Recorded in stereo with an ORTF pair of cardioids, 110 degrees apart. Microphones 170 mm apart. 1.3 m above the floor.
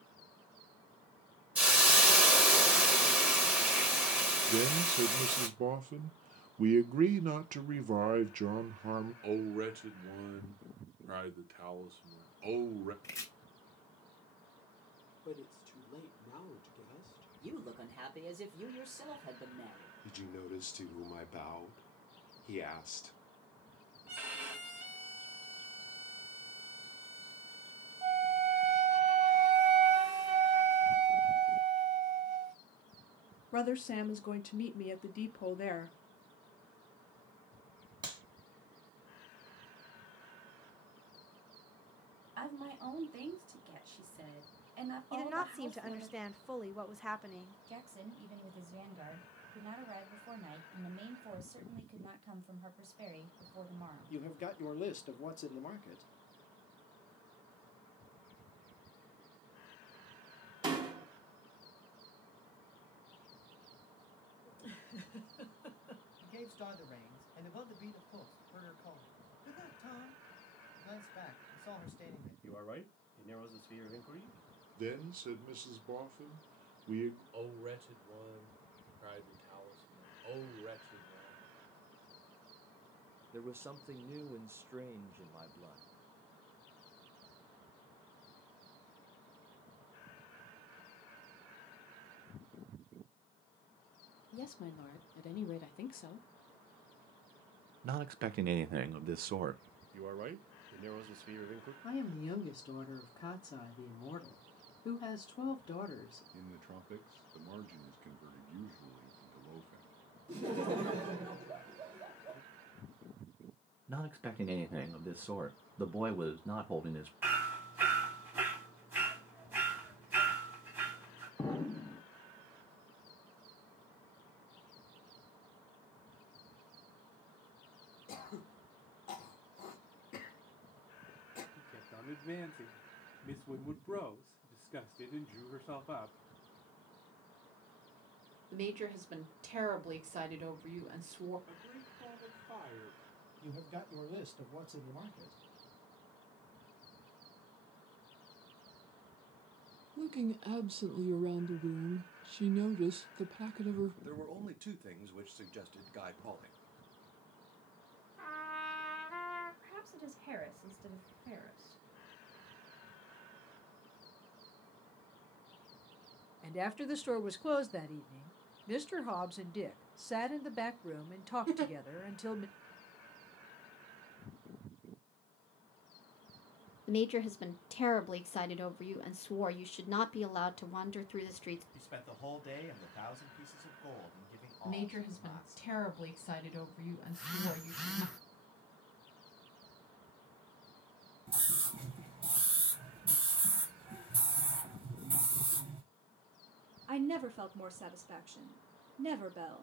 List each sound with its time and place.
1.6 s a hiss: 10° right, 1.1 m
4.5 s a man speaking: 50° right, 0.6 m
9.2 s a man speaking: 65° right, 0.9 m
13.0 s chopping: 20° left, 1.0 m
15.2 s a woman speaking: 35° left, 1.0 m
17.4 s a man speaking: 15° right, 0.9 m
20.0 s a man speaking: 55° left, 1.0 m
24.1 s a violin: 10° right, 1.2 m
28.0 s a flute: 45° right, 0.8 m
33.5 s a woman speaking: 50° left, 0.8 m
38.0 s a clap: 25° right, 1.2 m
42.4 s a woman speaking: 45° right, 1.4 m
45.1 s a woman speaking: straight ahead, 0.5 m
47.7 s a woman speaking: 35° right, 1.5 m
54.1 s a man speaking: 50° left, 0.8 m
60.6 s a door slam: 25° right, 1.0 m
64.5 s a giggle: 10° left, 1.0 m
66.2 s a man speaking: 55° left, 1.3 m
72.4 s a man speaking: 10° left, 1.0 m
74.8 s a man speaking: 55° right, 1.0 m
77.3 s a man speaking: 35° right, 1.3 m
83.3 s a man speaking: 15° right, 0.6 m
94.3 s a woman speaking: 60° left, 0.8 m
97.8 s a man speaking: 60° right, 0.5 m
99.9 s a man speaking: 55° right, 0.7 m
101.8 s a woman speaking: 35° left, 0.9 m
106.3 s a man speaking: 55° right, 0.8 m
110.3 s laughter: 30° right, 1.4 m
113.9 s a man speaking: 10° right, 0.6 m
117.2 s hammering: 15° right, 1.3 m
121.4 s an explosion: 20° left, 0.7 m
128.1 s throat clearing: 60° left, 0.9 m
131.6 s a man speaking: 10° left, 0.8 m
138.5 s a woman speaking: 45° right, 1.3 m
141.5 s a man speaking: 30° right, 1.1 m
143.4 s a man speaking: 30° right, 1.5 m
150.0 s a woman speaking: 35° right, 0.6 m
154.0 s a man speaking: 55° right, 0.9 m
158.2 s a trumpet: straight ahead, 1.0 m
159.6 s a woman speaking: 70° right, 1.2 m
166.4 s a woman speaking: straight ahead, 0.7 m
171.5 s a giggle: 70° right, 0.9 m
176.9 s a woman speaking: 40° left, 0.6 m
181.7 s a man speaking: 45° left, 1.2 m
184.6 s a woman speaking: 55° left, 1.4 m
187.1 s a phone buzzing: straight ahead, 0.6 m
191.3 s a scream: 30° right, 1.6 m
196.9 s a woman speaking: 40° right, 1.0 m